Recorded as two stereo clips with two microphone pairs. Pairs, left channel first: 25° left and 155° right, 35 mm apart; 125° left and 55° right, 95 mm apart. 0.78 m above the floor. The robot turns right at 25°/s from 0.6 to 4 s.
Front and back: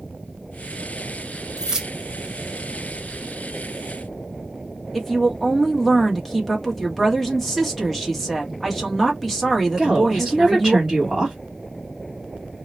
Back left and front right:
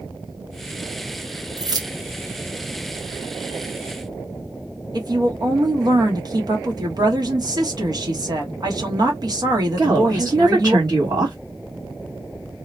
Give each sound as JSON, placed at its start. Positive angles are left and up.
{"t": 1.6, "sound": "keys jangling", "azimuth_deg": -95, "distance_m": 0.6}
{"t": 4.9, "sound": "a woman speaking", "azimuth_deg": -60, "distance_m": 1.0}
{"t": 9.8, "sound": "a woman speaking", "azimuth_deg": -80, "distance_m": 1.5}